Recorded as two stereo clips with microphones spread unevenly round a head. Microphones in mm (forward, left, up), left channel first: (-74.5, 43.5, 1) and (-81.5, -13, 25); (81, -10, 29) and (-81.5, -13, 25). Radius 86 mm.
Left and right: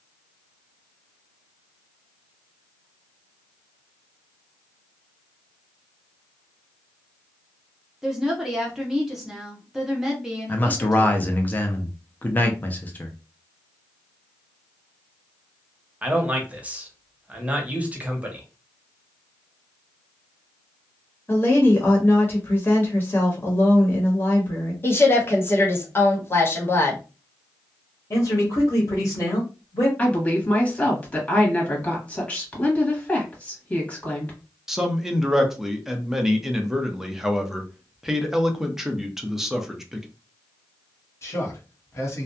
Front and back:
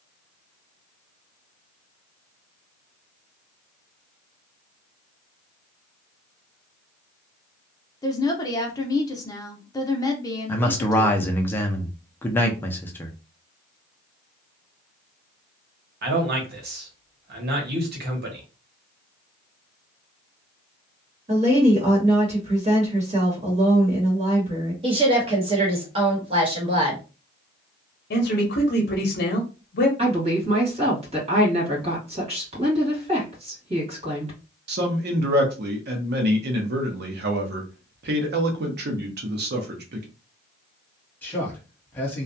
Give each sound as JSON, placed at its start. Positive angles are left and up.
{"t": 8.0, "sound": "a woman speaking", "azimuth_deg": 35, "distance_m": 0.7}
{"t": 10.5, "sound": "a man speaking", "azimuth_deg": 75, "distance_m": 0.5}
{"t": 16.0, "sound": "a man speaking", "azimuth_deg": -170, "distance_m": 1.1}
{"t": 21.3, "sound": "a woman speaking", "azimuth_deg": 130, "distance_m": 1.2}
{"t": 24.8, "sound": "a woman speaking", "azimuth_deg": 125, "distance_m": 1.1}
{"t": 28.1, "sound": "a man speaking", "azimuth_deg": 30, "distance_m": 0.7}
{"t": 30.0, "sound": "a woman speaking", "azimuth_deg": 135, "distance_m": 1.4}
{"t": 34.7, "sound": "a man speaking", "azimuth_deg": 170, "distance_m": 0.8}
{"t": 41.2, "sound": "a man speaking", "azimuth_deg": 80, "distance_m": 1.2}